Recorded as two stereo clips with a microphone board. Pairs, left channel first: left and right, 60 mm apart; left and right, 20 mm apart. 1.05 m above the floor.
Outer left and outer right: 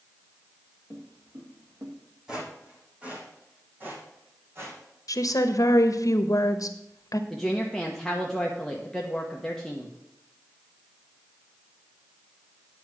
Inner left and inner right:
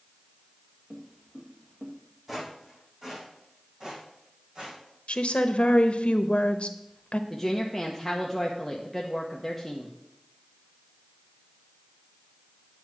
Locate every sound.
0.9 s footsteps: 70° right (ahead or behind), 3.5 m
2.3 s footsteps: 10° right (ahead or behind), 2.5 m; by 4.8 s 45° right (ahead or behind), 2.5 m
5.1 s a woman speaking: 70° left (ahead or behind), 0.9 m
7.3 s a woman speaking: 5° left (ahead or behind), 0.9 m